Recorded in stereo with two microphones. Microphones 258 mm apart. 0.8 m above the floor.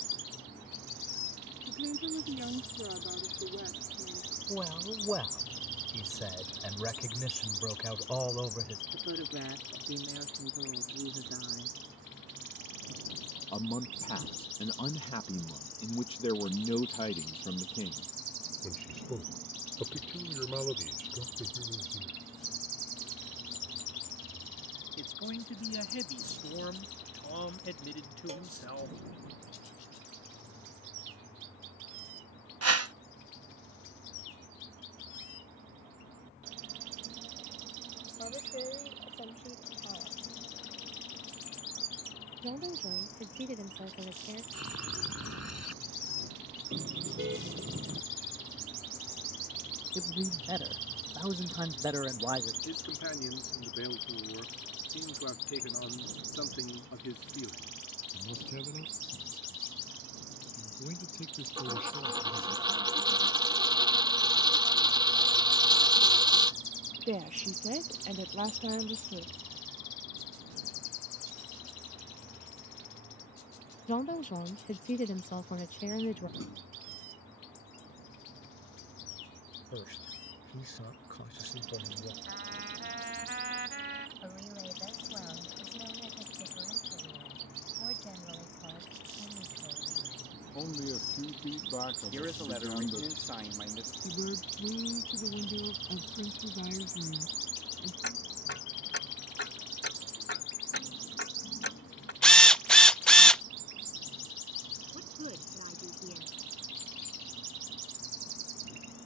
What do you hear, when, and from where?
1.7 s a woman speaking: 50° right (ahead or behind)
4.5 s a man speaking: centre (ahead or behind)
8.9 s a woman speaking: 65° right (ahead or behind)
13.5 s a man speaking: 20° left (ahead or behind)
18.6 s a man speaking: centre (ahead or behind)
25.0 s a man speaking: 60° left (ahead or behind)
28.3 s a cowbell: 25° right (ahead or behind)
32.6 s a whoosh: 70° right (ahead or behind)
38.2 s a woman speaking: 25° left (ahead or behind)
42.4 s a woman speaking: 30° right (ahead or behind)
44.5 s a whoosh: 70° left (ahead or behind)
46.7 s a car horn: 45° right (ahead or behind)
50.0 s a man speaking: 15° right (ahead or behind)
52.6 s a man speaking: 65° left (ahead or behind)
58.1 s a man speaking: 35° left (ahead or behind)
61.6 s a dropped coin: 15° right (ahead or behind)
67.1 s a woman speaking: 30° right (ahead or behind)
73.9 s a woman speaking: 30° left (ahead or behind)
76.4 s a snare drum: 75° left (ahead or behind)
79.7 s a man speaking: 50° left (ahead or behind)
82.3 s a trumpet: 40° right (ahead or behind)
84.2 s a woman speaking: centre (ahead or behind)
90.5 s a man speaking: 20° left (ahead or behind)
92.1 s a man speaking: 10° right (ahead or behind)
94.0 s a woman speaking: 35° left (ahead or behind)
98.0 s ticking: 45° left (ahead or behind)
102.2 s a drill: 5° left (ahead or behind)
104.9 s a woman speaking: 25° right (ahead or behind)